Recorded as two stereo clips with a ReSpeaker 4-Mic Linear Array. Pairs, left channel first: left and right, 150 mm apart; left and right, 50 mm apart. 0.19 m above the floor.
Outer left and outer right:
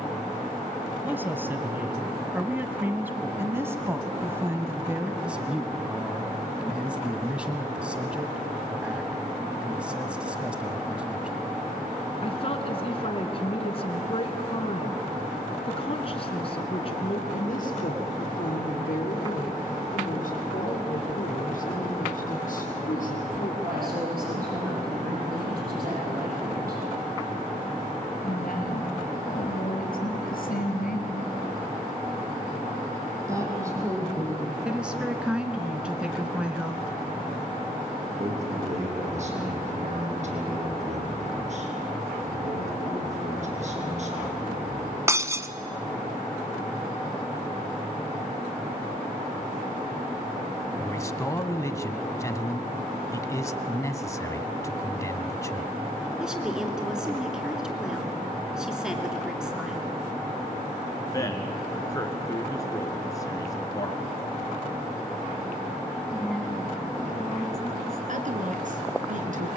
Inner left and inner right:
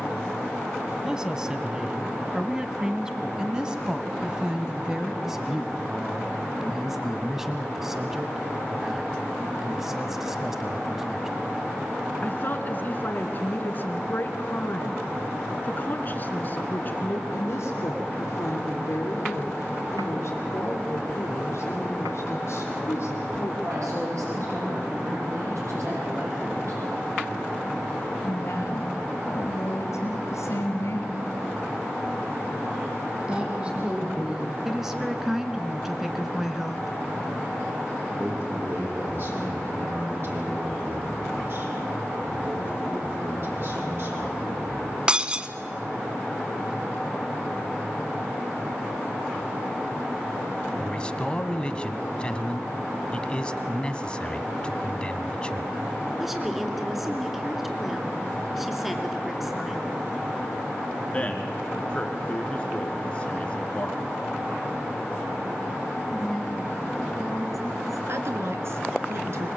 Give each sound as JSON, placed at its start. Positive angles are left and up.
{"t": 1.0, "sound": "a man speaking", "side_deg": -15, "distance_m": 1.2}
{"t": 3.4, "sound": "a woman speaking", "side_deg": -15, "distance_m": 1.2}
{"t": 5.2, "sound": "a man speaking", "side_deg": -10, "distance_m": 1.1}
{"t": 12.2, "sound": "a woman speaking", "side_deg": 40, "distance_m": 2.5}
{"t": 17.3, "sound": "a woman speaking", "side_deg": 60, "distance_m": 3.5}
{"t": 23.6, "sound": "a man speaking", "side_deg": -80, "distance_m": 8.5}
{"t": 28.2, "sound": "a woman speaking", "side_deg": 70, "distance_m": 4.0}
{"t": 33.3, "sound": "a woman speaking", "side_deg": -20, "distance_m": 6.0}
{"t": 34.6, "sound": "a woman speaking", "side_deg": -5, "distance_m": 1.8}
{"t": 38.2, "sound": "a man speaking", "side_deg": -50, "distance_m": 6.5}
{"t": 45.1, "sound": "breaking glass", "side_deg": -20, "distance_m": 0.8}
{"t": 50.8, "sound": "a man speaking", "side_deg": 20, "distance_m": 1.1}
{"t": 56.2, "sound": "a woman speaking", "side_deg": -5, "distance_m": 3.0}
{"t": 61.1, "sound": "a man speaking", "side_deg": 25, "distance_m": 3.0}
{"t": 66.1, "sound": "a woman speaking", "side_deg": 0, "distance_m": 8.5}
{"t": 68.1, "sound": "a woman speaking", "side_deg": -60, "distance_m": 2.5}